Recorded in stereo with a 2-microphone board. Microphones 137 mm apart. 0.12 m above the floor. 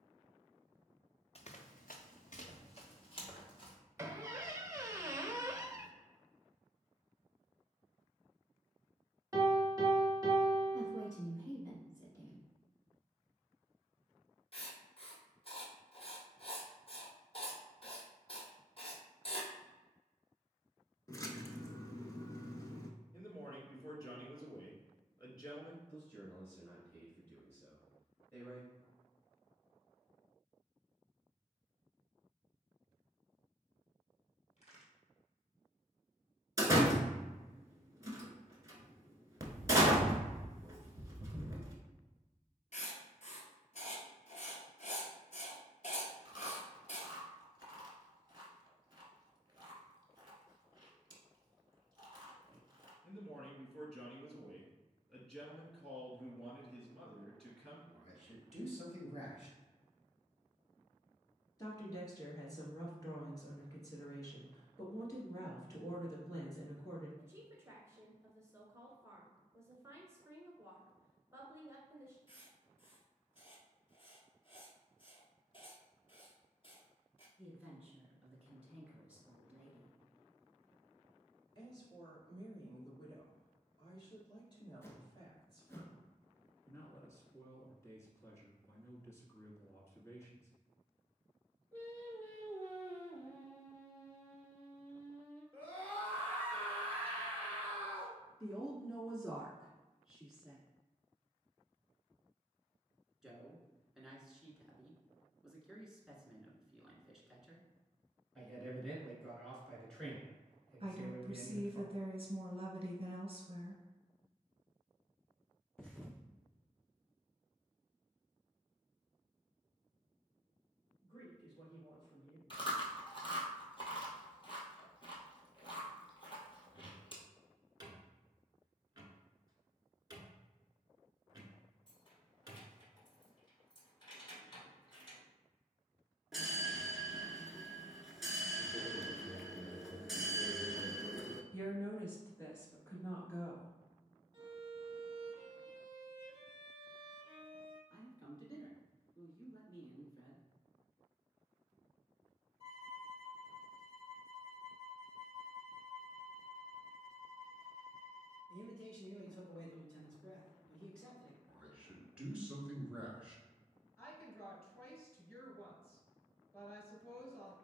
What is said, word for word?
Halfway to New Haven, said Dan. In the morning, before Johnny was awake, a gentleman... Those journalists are not paid for doing so. They write... In the morning, before Johnny was awake, a gentleman called who wanted his mother to come... I should do something rash. Doctor Dexter had some rough drawings under consideration, but wanted Ralph to order the plans in accordance. The chief attraction of the so-called farm was a fine spring of water bubbling up in the... Sh- the adventure of the cantankerous old lady. As for marrying the widow, I should like to know the facts. Do not let us spoil our day's pleasure by no disagreeable observations. The old Noah's Ark, she said. Joe, a nice she-tabby, was a curious specimen of a feline fish catcher. I had evidently got off by the train. I don't perceive that there is more levity than elsewhere. Greek is what he wants from you. Pierre noticed this, but could not go. I have come to dinner. Will you let me in, Fred? The invitation nearly took away the lieutenant's breath, but he accepted it. I should do something rash. I can draw twice to your once, but I suppose I'll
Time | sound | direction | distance
1.4 | running footsteps | 45° left (ahead or behind) | 0.8 m
4.0 | a squeak | 20° right (ahead or behind) | 0.6 m
9.3 | a piano | 25° right (ahead or behind) | 1.2 m
10.7 | a woman speaking | 20° left (ahead or behind) | 1.8 m
14.5 | writing | 45° left (ahead or behind) | 0.9 m
21.1 | a splash | 25° left (ahead or behind) | 0.6 m
23.1 | a man speaking | 30° left (ahead or behind) | 1.3 m
25.9 | a man speaking | 15° left (ahead or behind) | 2.0 m
34.6 | a crack | 50° left (ahead or behind) | 1.5 m
36.6 | a door slam | 25° right (ahead or behind) | 1.0 m
42.7 | writing | 60° left (ahead or behind) | 0.8 m
46.2 | chewing | 30° right (ahead or behind) | 1.1 m
53.0 | a man speaking | 5° left (ahead or behind) | 1.9 m
57.9 | a man speaking | 45° left (ahead or behind) | 1.9 m
61.6 | a woman speaking | 25° left (ahead or behind) | 1.7 m
67.2 | a woman speaking | 20° right (ahead or behind) | 1.2 m
72.3 | writing | 40° left (ahead or behind) | 0.8 m
77.4 | a woman speaking | 10° right (ahead or behind) | 1.5 m
81.5 | a woman speaking | 35° left (ahead or behind) | 1.9 m
84.8 | a whoosh | 20° left (ahead or behind) | 0.8 m
86.7 | a man speaking | 20° left (ahead or behind) | 1.1 m
91.7 | singing | 15° left (ahead or behind) | 1.6 m
95.5 | a scream | 10° left (ahead or behind) | 1.4 m
98.4 | a woman speaking | 5° right (ahead or behind) | 1.7 m
103.2 | a man speaking | 5° right (ahead or behind) | 1.0 m
108.3 | a man speaking | 5° left (ahead or behind) | 1.6 m
110.8 | a woman speaking | 40° right (ahead or behind) | 1.4 m
115.8 | a thud | 5° left (ahead or behind) | 0.6 m
121.0 | a man speaking | 35° left (ahead or behind) | 1.9 m
122.5 | chewing | 40° left (ahead or behind) | 1.0 m
126.7 | a cupboard door | 30° right (ahead or behind) | 0.9 m
131.9 | keys jangling | 35° left (ahead or behind) | 1.3 m
136.3 | a bell | centre (ahead or behind) | 0.6 m
141.5 | a woman speaking | 20° left (ahead or behind) | 1.5 m
144.3 | a violin | 35° right (ahead or behind) | 0.8 m
147.9 | a man speaking | 30° left (ahead or behind) | 1.3 m
152.6 | a violin | 45° left (ahead or behind) | 1.9 m
158.5 | a man speaking | 5° left (ahead or behind) | 1.8 m
161.5 | a man speaking | 10° right (ahead or behind) | 1.1 m
164.0 | a woman speaking | 15° left (ahead or behind) | 1.7 m